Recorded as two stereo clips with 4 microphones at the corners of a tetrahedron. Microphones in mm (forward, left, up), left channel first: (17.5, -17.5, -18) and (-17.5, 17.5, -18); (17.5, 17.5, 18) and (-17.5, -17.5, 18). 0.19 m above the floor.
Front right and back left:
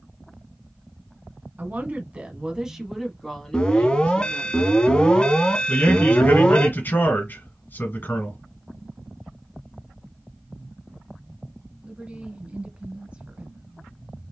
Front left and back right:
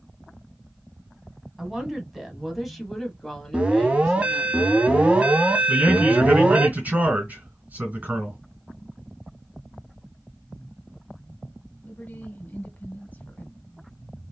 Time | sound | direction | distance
1.6 | a woman speaking | 150° left | 1.5 m
3.5 | an alarm | 95° right | 0.9 m
5.7 | a man speaking | 85° right | 2.5 m
11.8 | a woman speaking | 80° left | 1.5 m